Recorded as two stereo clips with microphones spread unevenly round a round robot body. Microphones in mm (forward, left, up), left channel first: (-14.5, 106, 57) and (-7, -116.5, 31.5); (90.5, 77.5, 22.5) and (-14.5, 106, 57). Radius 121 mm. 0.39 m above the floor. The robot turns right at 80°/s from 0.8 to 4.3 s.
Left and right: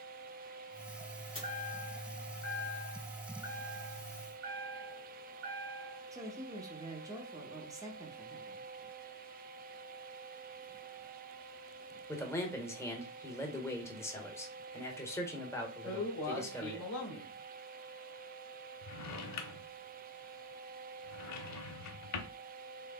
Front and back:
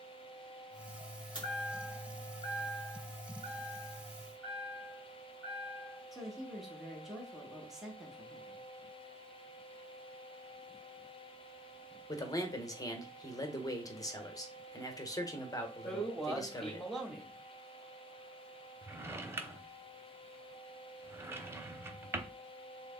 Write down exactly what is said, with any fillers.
So the Hebrews were very joyful at what was sent them from heaven. With a lamp in his hand, he led the way to the cellars, and after searching about a little, Who they discovered Pete it. Maloney?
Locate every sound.
1.3 s a chime: 25° left, 3.5 m; by 6.0 s 100° right, 3.5 m
6.1 s a woman speaking: 65° right, 1.2 m
12.1 s a man speaking: 10° left, 1.2 m
15.8 s a man speaking: 65° left, 2.0 m
18.8 s a drawer: 90° left, 0.9 m